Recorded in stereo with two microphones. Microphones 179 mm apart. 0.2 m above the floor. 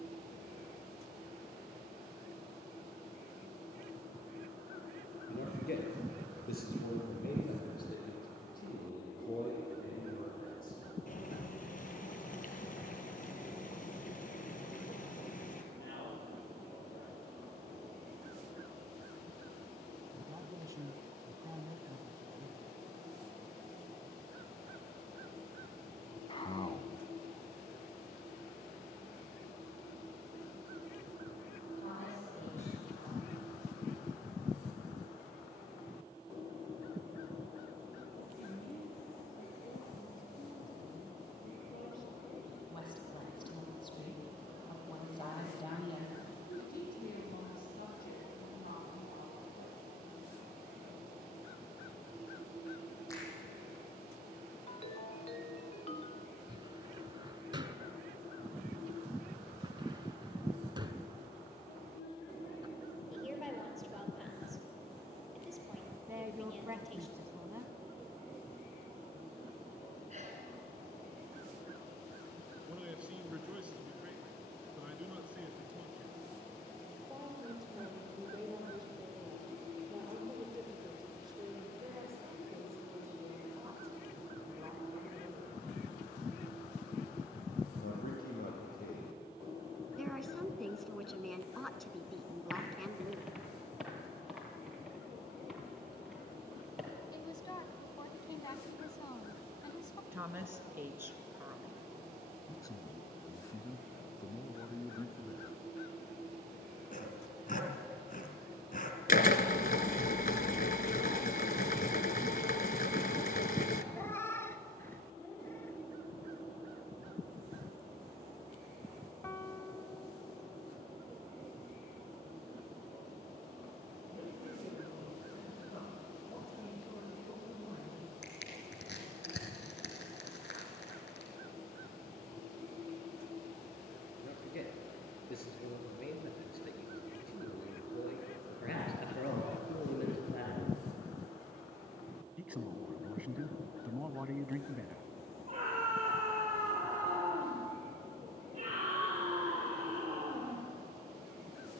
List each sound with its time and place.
5.3 s a man speaking: 70° left (ahead or behind), 4 m; by 10.8 s 50° left (ahead or behind), 9 m
11.1 s boiling: 50° left (ahead or behind), 2.5 m
15.7 s a man speaking: 80° left, 6.5 m
20.1 s a man speaking: 20° right (ahead or behind), 1.1 m
26.3 s a man speaking: 30° left (ahead or behind), 1.3 m
31.8 s a woman speaking: 45° left (ahead or behind), 7 m
38.2 s a woman speaking: 50° left (ahead or behind), 5 m
42.7 s a woman speaking: 25° left (ahead or behind), 7 m
46.3 s a woman speaking: 60° left (ahead or behind), 6.5 m
53.1 s a finger snap: 20° left (ahead or behind), 8 m
54.7 s a ringtone: 40° left (ahead or behind), 1.4 m
56.5 s a cupboard door: 25° right (ahead or behind), 1.2 m
61.7 s a woman speaking: 80° left, 9.5 m
63.1 s a woman speaking: centre (ahead or behind), 4.5 m
66.1 s a woman speaking: 15° right (ahead or behind), 1.2 m
70.1 s a sneeze: 40° right (ahead or behind), 2.5 m
72.7 s a man speaking: 5° right (ahead or behind), 3 m
76.9 s a woman speaking: centre (ahead or behind), 4 m
81.8 s a woman speaking: 15° right (ahead or behind), 9.5 m
87.8 s a man speaking: 55° left (ahead or behind), 6 m
90.0 s a woman speaking: centre (ahead or behind), 1.8 m
92.5 s typing on a keyboard: centre (ahead or behind), 3.5 m
97.1 s a woman speaking: 25° left (ahead or behind), 1.4 m
100.1 s a woman speaking: 15° right (ahead or behind), 2 m
102.5 s a man speaking: 20° left (ahead or behind), 1.5 m
106.9 s sawing: 50° left (ahead or behind), 2.5 m
109.1 s a drill: 55° left (ahead or behind), 1.2 m
113.9 s a cat meowing: 15° left (ahead or behind), 0.9 m
119.2 s a piano: 15° left (ahead or behind), 0.6 m
124.1 s a man speaking: 35° left (ahead or behind), 9 m
128.2 s crushing: 75° left (ahead or behind), 3.5 m
134.2 s a man speaking: 60° left (ahead or behind), 3.5 m
138.5 s a man speaking: 60° left (ahead or behind), 4 m
142.4 s a man speaking: 10° right (ahead or behind), 1.2 m
145.5 s a scream: 35° right (ahead or behind), 3.5 m